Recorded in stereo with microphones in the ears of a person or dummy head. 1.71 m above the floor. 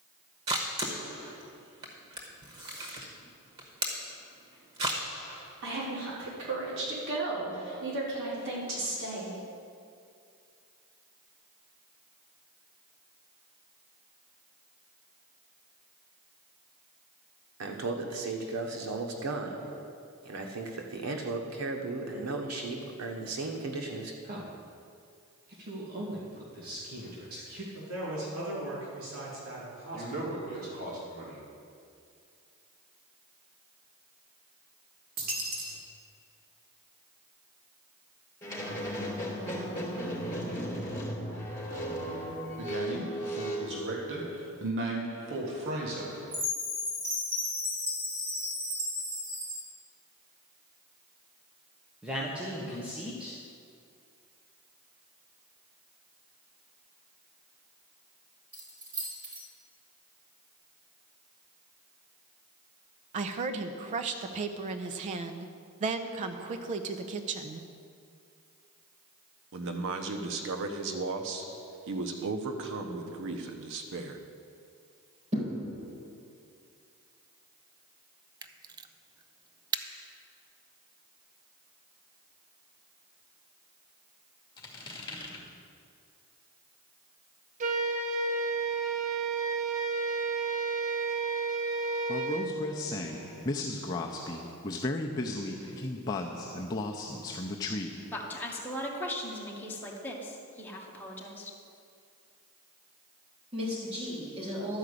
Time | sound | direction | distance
0.5 | a camera shutter | 25° right (ahead or behind) | 1.1 m
5.6 | a woman speaking | 70° right (ahead or behind) | 4.5 m
17.6 | a man speaking | 80° right | 1.4 m
24.2 | a man speaking | 55° right (ahead or behind) | 2 m
27.7 | a man speaking | 90° right | 4.5 m
29.9 | a man speaking | 50° right (ahead or behind) | 4 m
35.2 | a dropped coin | 45° right (ahead or behind) | 1.8 m
38.4 | a squeak | 10° left (ahead or behind) | 3 m
42.6 | a man speaking | 70° right (ahead or behind) | 1.7 m
46.3 | a chime | 35° right (ahead or behind) | 1.7 m
52.0 | a man speaking | 10° right (ahead or behind) | 1.4 m
58.5 | keys jangling | 30° right (ahead or behind) | 4 m
63.1 | a woman speaking | 40° right (ahead or behind) | 0.8 m
69.5 | a man speaking | 75° right (ahead or behind) | 1.1 m
75.3 | a thud | 40° right (ahead or behind) | 4.5 m
78.4 | a camera shutter | 25° right (ahead or behind) | 0.6 m
84.6 | a squeak | 20° left (ahead or behind) | 2.5 m
87.6 | a flute | 45° right (ahead or behind) | 1.0 m
92.1 | a man speaking | 20° left (ahead or behind) | 0.6 m
98.1 | a woman speaking | 5° left (ahead or behind) | 2.0 m
103.5 | a woman speaking | 35° right (ahead or behind) | 4 m